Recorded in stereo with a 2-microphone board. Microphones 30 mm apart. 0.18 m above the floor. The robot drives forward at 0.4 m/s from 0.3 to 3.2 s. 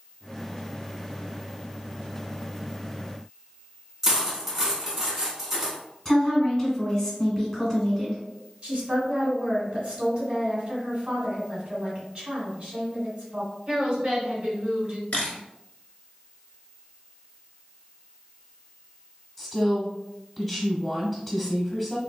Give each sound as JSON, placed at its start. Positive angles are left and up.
{"t": 4.0, "sound": "cutlery clinking", "side_deg": -15, "distance_m": 1.0}
{"t": 6.0, "sound": "a woman speaking", "side_deg": 20, "distance_m": 1.4}
{"t": 8.6, "sound": "a woman speaking", "side_deg": -35, "distance_m": 1.7}
{"t": 13.7, "sound": "a woman speaking", "side_deg": -20, "distance_m": 1.8}
{"t": 15.1, "sound": "a camera shutter", "side_deg": 45, "distance_m": 1.2}
{"t": 19.4, "sound": "a woman speaking", "side_deg": 10, "distance_m": 1.3}